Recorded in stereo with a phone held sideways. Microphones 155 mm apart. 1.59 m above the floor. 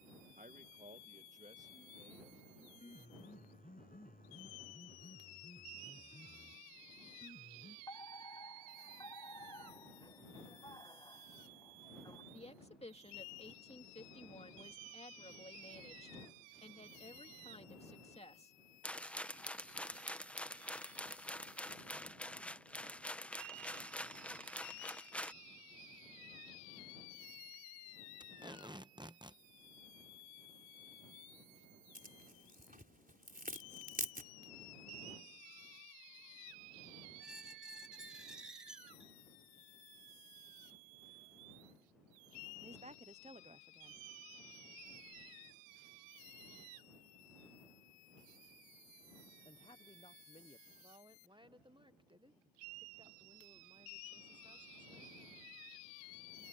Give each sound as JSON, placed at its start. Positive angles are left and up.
{"t": 0.4, "sound": "a man speaking", "side_deg": -55}
{"t": 2.8, "sound": "a piano", "side_deg": 65}
{"t": 7.9, "sound": "a fire alarm", "side_deg": 25}
{"t": 12.3, "sound": "a woman speaking", "side_deg": 40}
{"t": 18.8, "sound": "a rattle", "side_deg": 10}
{"t": 28.2, "sound": "tape being pulled", "side_deg": -30}
{"t": 31.9, "sound": "tearing paper", "side_deg": -65}
{"t": 37.2, "sound": "a squeak", "side_deg": -5}
{"t": 42.6, "sound": "a woman speaking", "side_deg": -45}
{"t": 49.5, "sound": "a man speaking", "side_deg": 40}
{"t": 50.8, "sound": "a woman speaking", "side_deg": -30}